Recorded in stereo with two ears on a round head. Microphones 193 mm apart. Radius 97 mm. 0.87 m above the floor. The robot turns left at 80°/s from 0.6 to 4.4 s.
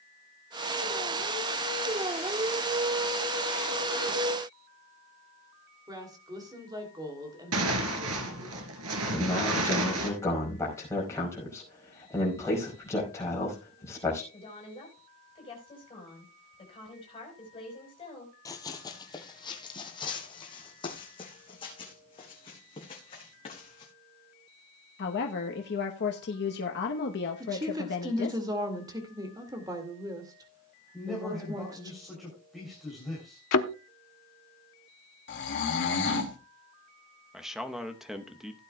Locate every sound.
5.9 s a woman speaking: 20° right (ahead or behind), 2.5 m
7.5 s tearing paper: 75° right (ahead or behind), 2.5 m
9.1 s a man speaking: 15° left (ahead or behind), 5 m
14.3 s a woman speaking: 25° left (ahead or behind), 5 m
18.4 s running footsteps: 15° left (ahead or behind), 1.4 m; by 23.9 s 25° left (ahead or behind), 5 m
25.0 s a woman speaking: 55° left (ahead or behind), 0.9 m
27.4 s a woman speaking: 20° right (ahead or behind), 2 m
30.9 s a man speaking: centre (ahead or behind), 3.5 m
33.5 s a thud: 85° left, 1.0 m
35.3 s snoring: 55° left (ahead or behind), 1.8 m
37.3 s a man speaking: 5° right (ahead or behind), 0.8 m